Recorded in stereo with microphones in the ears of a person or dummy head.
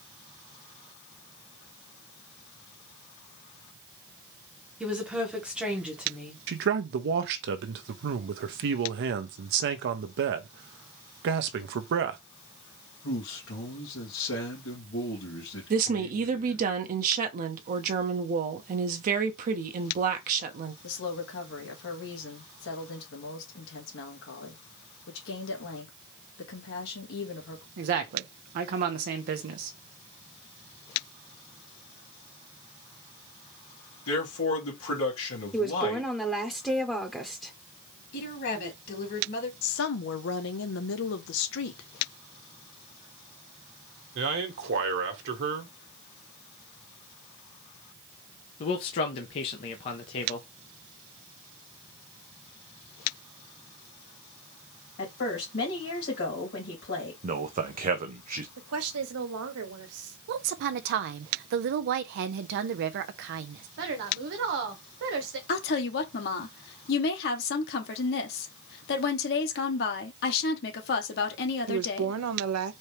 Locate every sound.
4.8 s a woman speaking: centre (ahead or behind), 1.6 m
6.5 s a man speaking: 60° right (ahead or behind), 0.8 m
13.0 s a man speaking: 70° left (ahead or behind), 2 m
15.7 s a woman speaking: 50° right (ahead or behind), 0.7 m
20.8 s a woman speaking: 70° left (ahead or behind), 1.9 m
27.8 s a woman speaking: 50° right (ahead or behind), 0.9 m
34.1 s a man speaking: 85° left, 2 m
35.5 s a woman speaking: centre (ahead or behind), 0.8 m
38.1 s a woman speaking: 60° left (ahead or behind), 2.5 m
39.6 s a woman speaking: 75° left (ahead or behind), 0.8 m
44.1 s a man speaking: 65° right (ahead or behind), 1.4 m
48.6 s a man speaking: 35° left (ahead or behind), 0.8 m
55.0 s a woman speaking: 65° left (ahead or behind), 3 m
57.2 s a man speaking: 35° right (ahead or behind), 0.8 m
58.6 s a woman speaking: 85° right, 1.3 m
60.3 s a woman speaking: 50° right (ahead or behind), 0.6 m
63.8 s a woman speaking: 55° right (ahead or behind), 1.4 m
65.5 s a woman speaking: 60° left (ahead or behind), 1.3 m
71.7 s a woman speaking: 85° right, 0.6 m